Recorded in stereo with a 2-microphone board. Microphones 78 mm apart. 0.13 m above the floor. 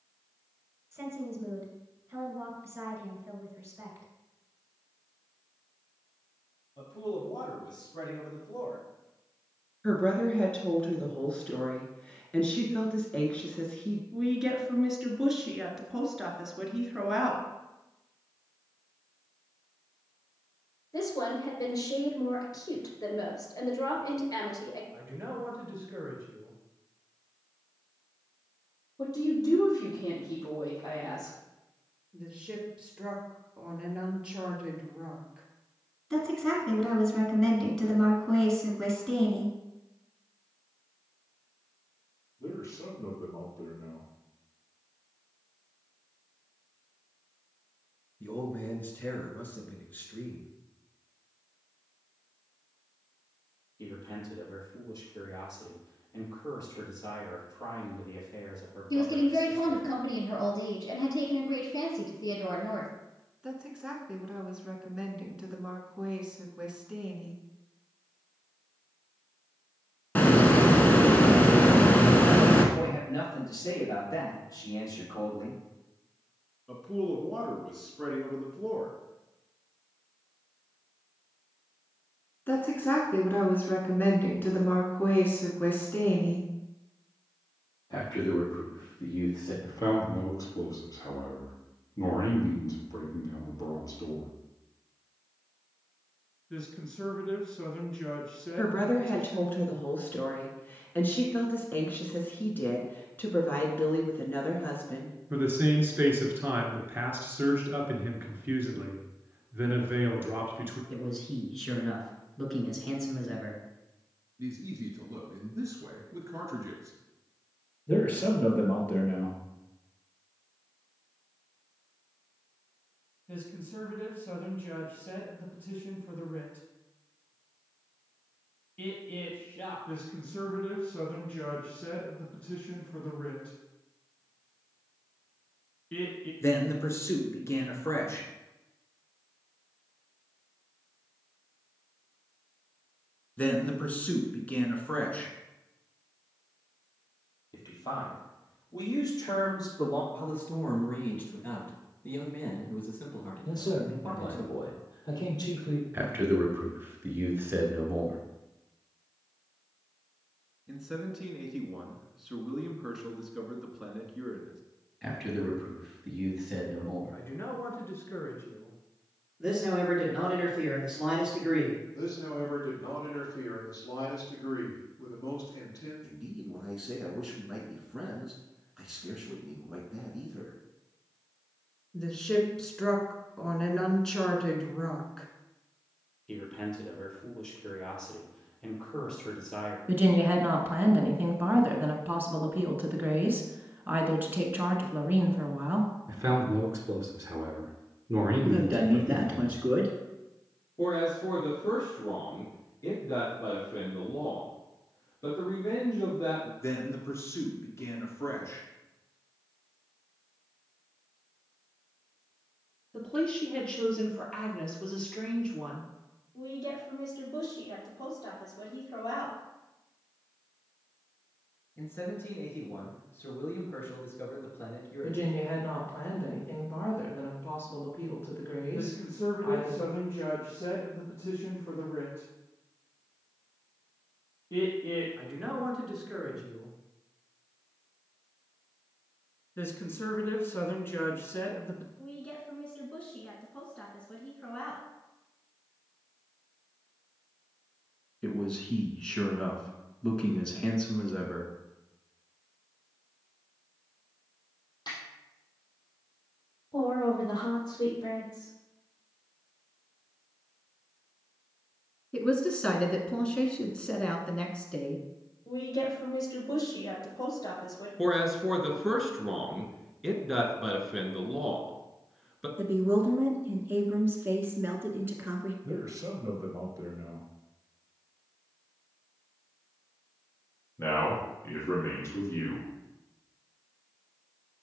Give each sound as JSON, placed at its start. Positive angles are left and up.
{"t": 0.9, "sound": "a woman speaking", "side_deg": -30, "distance_m": 1.9}
{"t": 6.8, "sound": "a man speaking", "side_deg": 65, "distance_m": 3.5}
{"t": 9.8, "sound": "a woman speaking", "side_deg": 15, "distance_m": 1.9}
{"t": 14.1, "sound": "a woman speaking", "side_deg": -5, "distance_m": 1.4}
{"t": 20.9, "sound": "a woman speaking", "side_deg": 55, "distance_m": 2.0}
{"t": 24.9, "sound": "a man speaking", "side_deg": -25, "distance_m": 2.5}
{"t": 29.0, "sound": "a woman speaking", "side_deg": 55, "distance_m": 3.0}
{"t": 32.1, "sound": "a woman speaking", "side_deg": -10, "distance_m": 2.0}
{"t": 36.1, "sound": "a woman speaking", "side_deg": 5, "distance_m": 1.8}
{"t": 42.4, "sound": "a man speaking", "side_deg": 40, "distance_m": 3.0}
{"t": 48.2, "sound": "a man speaking", "side_deg": 20, "distance_m": 1.4}
{"t": 53.8, "sound": "a man speaking", "side_deg": 45, "distance_m": 3.0}
{"t": 58.9, "sound": "a woman speaking", "side_deg": 60, "distance_m": 2.5}
{"t": 63.4, "sound": "a woman speaking", "side_deg": -10, "distance_m": 1.4}
{"t": 70.2, "sound": "a hiss", "side_deg": 25, "distance_m": 1.0}
{"t": 72.8, "sound": "a man speaking", "side_deg": 50, "distance_m": 3.0}
{"t": 76.7, "sound": "a man speaking", "side_deg": 0, "distance_m": 1.6}
{"t": 82.5, "sound": "a woman speaking", "side_deg": 25, "distance_m": 1.2}
{"t": 87.9, "sound": "a man speaking", "side_deg": 55, "distance_m": 3.0}
{"t": 89.6, "sound": "a man speaking", "side_deg": 50, "distance_m": 2.5}
{"t": 96.5, "sound": "a woman speaking", "side_deg": 10, "distance_m": 1.9}
{"t": 98.6, "sound": "a woman speaking", "side_deg": 25, "distance_m": 1.5}
{"t": 105.3, "sound": "a man speaking", "side_deg": -25, "distance_m": 1.5}
{"t": 110.9, "sound": "a man speaking", "side_deg": 5, "distance_m": 1.8}
{"t": 114.4, "sound": "a man speaking", "side_deg": -40, "distance_m": 1.7}
{"t": 117.9, "sound": "a man speaking", "side_deg": 25, "distance_m": 2.0}
{"t": 123.3, "sound": "a woman speaking", "side_deg": 25, "distance_m": 3.0}
{"t": 129.9, "sound": "a woman speaking", "side_deg": 15, "distance_m": 1.9}
{"t": 136.4, "sound": "a man speaking", "side_deg": 40, "distance_m": 1.4}
{"t": 143.4, "sound": "a man speaking", "side_deg": 20, "distance_m": 1.1}
{"t": 147.5, "sound": "a man speaking", "side_deg": 60, "distance_m": 3.0}
{"t": 150.1, "sound": "a man speaking", "side_deg": 25, "distance_m": 2.5}
{"t": 153.4, "sound": "a man speaking", "side_deg": 65, "distance_m": 2.5}
{"t": 155.9, "sound": "a man speaking", "side_deg": -30, "distance_m": 1.4}
{"t": 160.7, "sound": "a man speaking", "side_deg": -5, "distance_m": 1.0}
{"t": 165.0, "sound": "a man speaking", "side_deg": 0, "distance_m": 2.5}
{"t": 167.1, "sound": "a man speaking", "side_deg": 35, "distance_m": 1.4}
{"t": 169.4, "sound": "a man speaking", "side_deg": -5, "distance_m": 2.5}
{"t": 171.9, "sound": "a man speaking", "side_deg": 55, "distance_m": 3.0}
{"t": 176.0, "sound": "a man speaking", "side_deg": -5, "distance_m": 1.4}
{"t": 181.9, "sound": "a woman speaking", "side_deg": 5, "distance_m": 1.3}
{"t": 186.3, "sound": "a man speaking", "side_deg": 10, "distance_m": 2.5}
{"t": 189.9, "sound": "a woman speaking", "side_deg": -25, "distance_m": 1.1}
{"t": 196.1, "sound": "a man speaking", "side_deg": -35, "distance_m": 1.3}
{"t": 198.4, "sound": "a man speaking", "side_deg": -20, "distance_m": 1.3}
{"t": 200.8, "sound": "a man speaking", "side_deg": 45, "distance_m": 2.0}
{"t": 206.6, "sound": "a man speaking", "side_deg": 40, "distance_m": 1.4}
{"t": 212.9, "sound": "a woman speaking", "side_deg": 10, "distance_m": 2.0}
{"t": 216.3, "sound": "a woman speaking", "side_deg": 55, "distance_m": 3.5}
{"t": 221.8, "sound": "a man speaking", "side_deg": 30, "distance_m": 2.0}
{"t": 225.0, "sound": "a woman speaking", "side_deg": 30, "distance_m": 1.9}
{"t": 228.7, "sound": "a woman speaking", "side_deg": 45, "distance_m": 3.0}
{"t": 235.2, "sound": "a man speaking", "side_deg": -5, "distance_m": 1.6}
{"t": 239.6, "sound": "a woman speaking", "side_deg": 30, "distance_m": 1.2}
{"t": 242.0, "sound": "a woman speaking", "side_deg": 15, "distance_m": 1.3}
{"t": 248.2, "sound": "a man speaking", "side_deg": 10, "distance_m": 1.5}
{"t": 254.9, "sound": "a snare drum", "side_deg": 65, "distance_m": 3.5}
{"t": 256.7, "sound": "a woman speaking", "side_deg": 65, "distance_m": 3.5}
{"t": 262.1, "sound": "a woman speaking", "side_deg": 15, "distance_m": 1.1}
{"t": 265.5, "sound": "a woman speaking", "side_deg": 55, "distance_m": 2.5}
{"t": 268.0, "sound": "a man speaking", "side_deg": 0, "distance_m": 1.3}
{"t": 272.6, "sound": "a woman speaking", "side_deg": -30, "distance_m": 1.2}
{"t": 275.6, "sound": "a man speaking", "side_deg": -45, "distance_m": 1.5}
{"t": 280.8, "sound": "a man speaking", "side_deg": 35, "distance_m": 2.0}